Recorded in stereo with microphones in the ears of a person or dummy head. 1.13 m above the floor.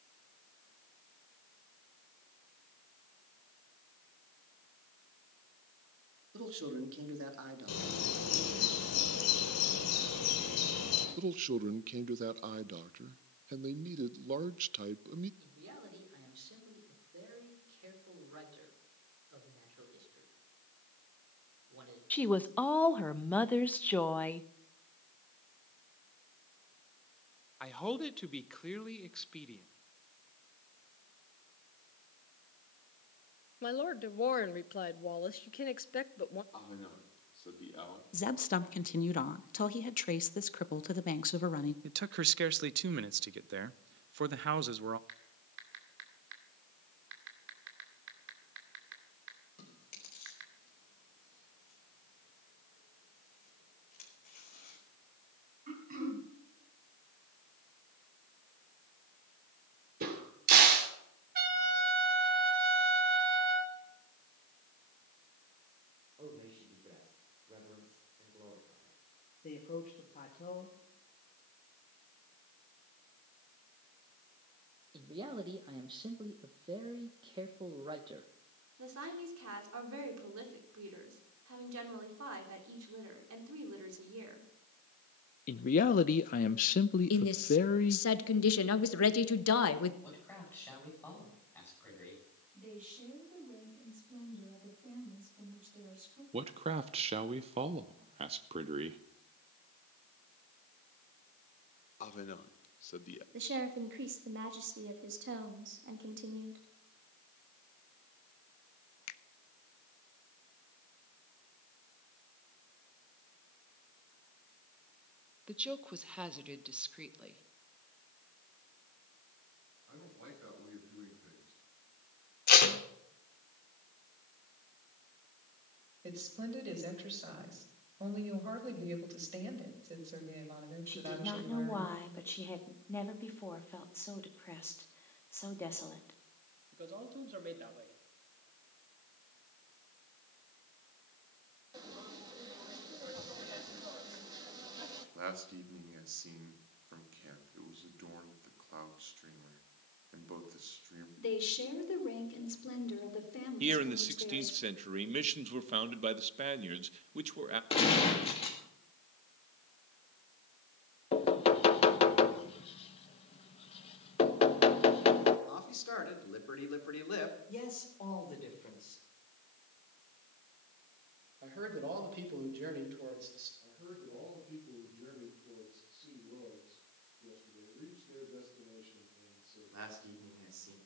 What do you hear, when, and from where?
6.3 s a man speaking: 65° right (ahead or behind), 3 m
7.7 s a bird: 80° left, 6 m
11.2 s a man speaking: 40° right (ahead or behind), 0.6 m
15.4 s a man speaking: 80° right, 4 m
22.1 s a woman speaking: centre (ahead or behind), 0.7 m
27.6 s a man speaking: 5° left (ahead or behind), 0.6 m
33.6 s a woman speaking: 40° left (ahead or behind), 0.5 m
36.5 s a man speaking: 30° left (ahead or behind), 2.5 m
38.1 s a woman speaking: 35° left (ahead or behind), 0.7 m
41.8 s a man speaking: 50° right (ahead or behind), 0.5 m
45.1 s typing on a keyboard: 65° right (ahead or behind), 1.9 m
49.6 s chewing: 40° left (ahead or behind), 4.5 m
55.7 s throat clearing: 45° right (ahead or behind), 4 m
60.0 s a crack: 45° right (ahead or behind), 2.5 m
61.4 s a trumpet: 45° right (ahead or behind), 4 m
66.2 s a man speaking: 25° right (ahead or behind), 3 m
69.4 s a man speaking: 35° left (ahead or behind), 2 m
74.9 s a man speaking: 20° right (ahead or behind), 1.1 m
78.8 s a woman speaking: 75° right (ahead or behind), 3.5 m
85.5 s a man speaking: 40° left (ahead or behind), 0.5 m
87.1 s a woman speaking: 70° left (ahead or behind), 1.4 m
90.0 s a man speaking: 5° left (ahead or behind), 7.5 m
92.5 s a woman speaking: 40° right (ahead or behind), 9 m
96.3 s a man speaking: 25° right (ahead or behind), 0.6 m
102.0 s a man speaking: 40° left (ahead or behind), 1.1 m
103.3 s a woman speaking: 60° right (ahead or behind), 1.6 m
109.1 s a finger snap: 70° left (ahead or behind), 0.7 m
115.5 s a woman speaking: 5° right (ahead or behind), 1.1 m
119.9 s a man speaking: 70° right (ahead or behind), 6.5 m
122.5 s tape being pulled: 45° left (ahead or behind), 1.6 m
126.0 s a woman speaking: 35° right (ahead or behind), 5.5 m
130.9 s a woman speaking: 10° left (ahead or behind), 2 m
136.7 s a man speaking: 40° right (ahead or behind), 2.5 m
141.7 s frying: 15° right (ahead or behind), 2.5 m
145.2 s a man speaking: 60° right (ahead or behind), 1.9 m
151.2 s a woman speaking: 70° left (ahead or behind), 3.5 m
153.6 s a man speaking: 30° right (ahead or behind), 1.0 m
157.7 s a gunshot: 25° left (ahead or behind), 2.5 m
161.1 s knocking: 30° left (ahead or behind), 0.9 m
165.5 s a man speaking: 85° left, 2.5 m
167.5 s a man speaking: 40° left (ahead or behind), 3.5 m
171.4 s a man speaking: 45° right (ahead or behind), 5.5 m
173.6 s a man speaking: 50° right (ahead or behind), 8.5 m
179.7 s a man speaking: 85° right, 3 m